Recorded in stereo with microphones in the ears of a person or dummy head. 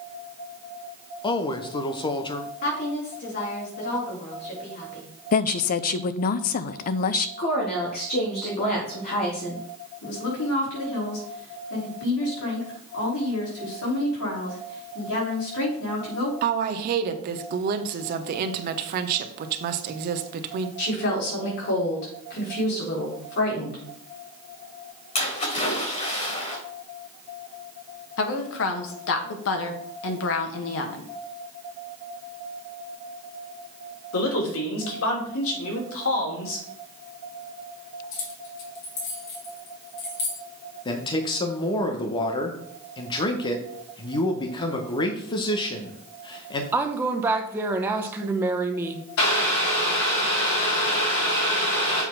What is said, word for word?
Always, little soldier. Happiness desires that all the world should be happy. Then she said she would not sell it unless she... Coronel exchanged a glance with Hyacinth, who was looking off to the hills that had been her strength all the years through so many trials, and gathering strength now to go... How I hated these glimpses of the intimate friendship which must exist between... She felt suddenly cold, confused a little, frightened. Cover with crumbs, dot with butter, and brown in the oven. The little fiends keep on pinching me with tongs. Then take some more of the water and drink it, and you will become a great physician. And I'm going back there and ask her to marry me.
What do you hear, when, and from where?
1.2 s a man speaking: 30° left (ahead or behind), 0.8 m
2.6 s a woman speaking: 55° left (ahead or behind), 3.5 m
5.3 s a woman speaking: 50° left (ahead or behind), 0.6 m
7.4 s a woman speaking: 50° left (ahead or behind), 1.4 m
10.0 s a woman speaking: 80° left, 5 m
16.4 s a woman speaking: 50° right (ahead or behind), 0.8 m
20.8 s a woman speaking: 65° left (ahead or behind), 3.5 m
25.1 s a splash: 40° left (ahead or behind), 3.5 m
28.2 s a woman speaking: 75° left (ahead or behind), 1.5 m
34.1 s a man speaking: 80° left, 2.5 m
38.1 s keys jangling: 65° left (ahead or behind), 2 m
40.9 s a man speaking: 25° left (ahead or behind), 1.0 m
46.7 s a woman speaking: 10° right (ahead or behind), 0.9 m
49.2 s boiling: 80° left, 4.5 m